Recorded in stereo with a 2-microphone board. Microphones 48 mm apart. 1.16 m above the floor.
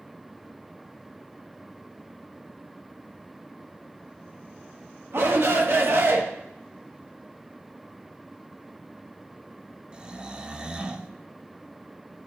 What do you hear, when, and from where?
5.1 s a shout: 60° right (ahead or behind), 2 m; by 6.2 s 55° right (ahead or behind), 1.4 m
9.9 s snoring: 20° right (ahead or behind), 0.6 m